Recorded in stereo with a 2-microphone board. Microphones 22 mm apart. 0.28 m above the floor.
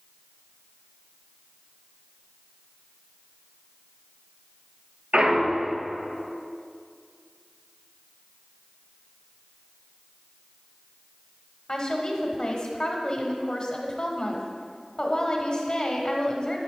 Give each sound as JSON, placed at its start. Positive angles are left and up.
{"t": 5.1, "sound": "a clunk", "side_deg": -60, "distance_m": 0.9}
{"t": 11.7, "sound": "a woman speaking", "side_deg": 35, "distance_m": 1.2}